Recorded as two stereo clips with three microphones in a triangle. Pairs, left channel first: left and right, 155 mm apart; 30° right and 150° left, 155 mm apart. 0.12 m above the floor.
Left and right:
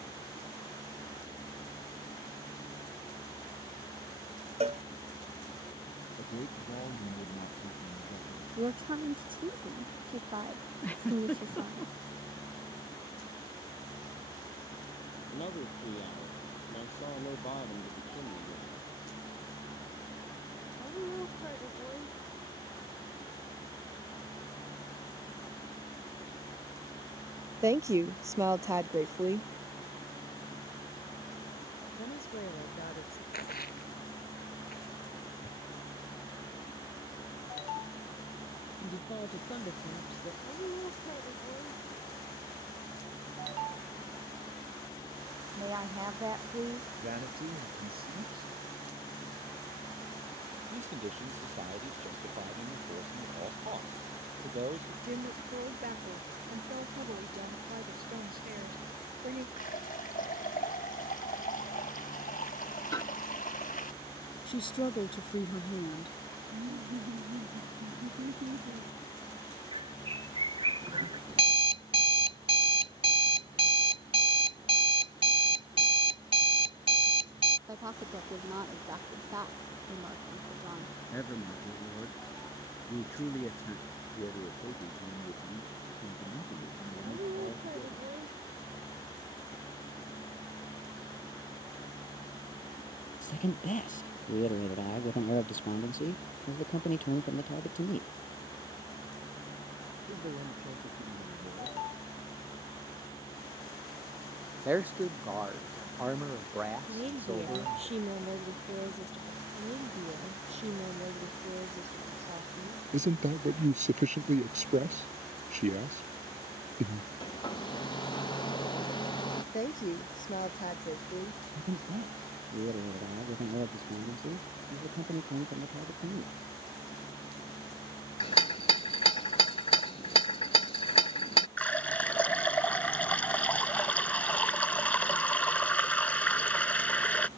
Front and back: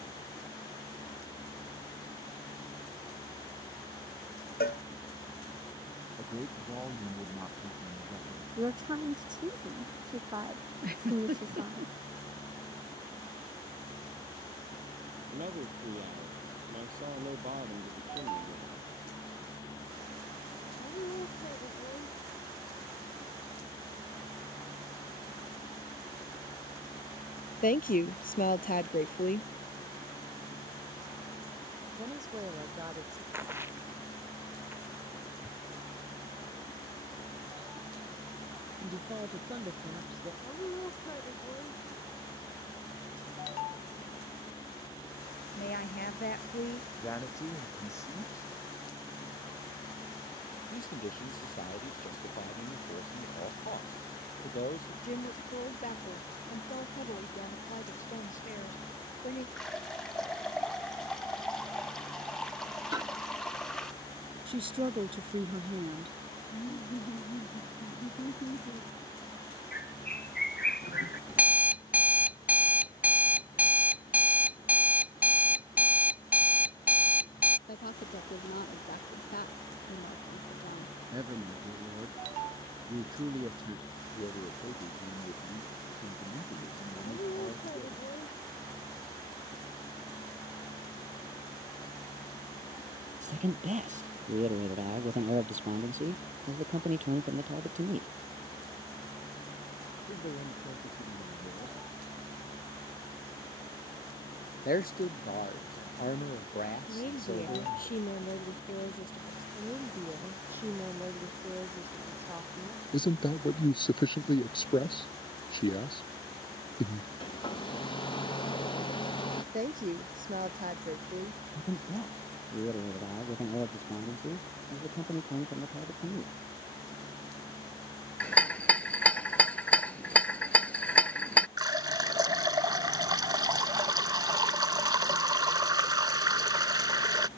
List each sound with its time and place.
4.6 s a cowbell: 40° right
6.2 s a man speaking: 65° left
8.6 s a woman speaking: 150° right
10.8 s a giggle: 170° left
15.3 s a man speaking: 125° left
20.8 s a woman speaking: 10° left
27.6 s a woman speaking: 20° right
32.0 s a woman speaking: 85° left
33.3 s a splash: 75° left
38.8 s a woman speaking: 110° left
40.4 s a woman speaking: 40° left
45.6 s a woman speaking: 25° right
47.0 s a man speaking: 100° right
50.7 s a man speaking: 50° right
55.0 s a woman speaking: 65° right
59.6 s a running tap: 55° left
62.9 s a microwave: 120° left
64.5 s a woman speaking: 125° left
66.5 s laughter: 95° right
69.7 s a bird: 35° right
71.3 s an alarm clock: 130° right
77.7 s a woman speaking: 20° right
81.1 s a man speaking: 145° left
84.1 s a man speaking: 30° left
87.0 s a woman speaking: 60° right
93.2 s a man speaking: 120° left
100.1 s a man speaking: 60° right
104.7 s a man speaking: 10° right
106.9 s a woman speaking: 45° right
109.5 s a woman speaking: 135° right
112.9 s a man speaking: 80° right
117.2 s a hair dryer: 30° left
119.5 s a woman speaking: 120° left
121.5 s a man speaking: 105° right
128.2 s a rattle: 50° left
131.6 s a running tap: 155° left